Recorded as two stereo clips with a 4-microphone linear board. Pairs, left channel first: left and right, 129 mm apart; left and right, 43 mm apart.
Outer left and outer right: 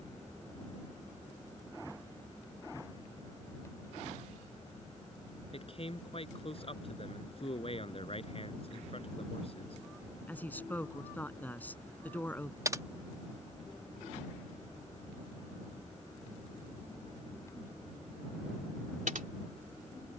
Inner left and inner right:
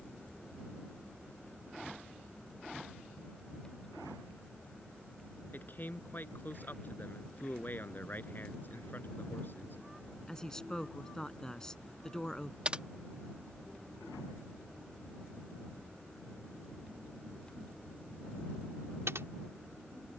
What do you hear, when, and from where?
5.5 s a man speaking: 45° left (ahead or behind)
10.3 s a woman speaking: 15° left (ahead or behind)
12.7 s typing on a keyboard: 25° right (ahead or behind)
19.1 s typing on a keyboard: 85° right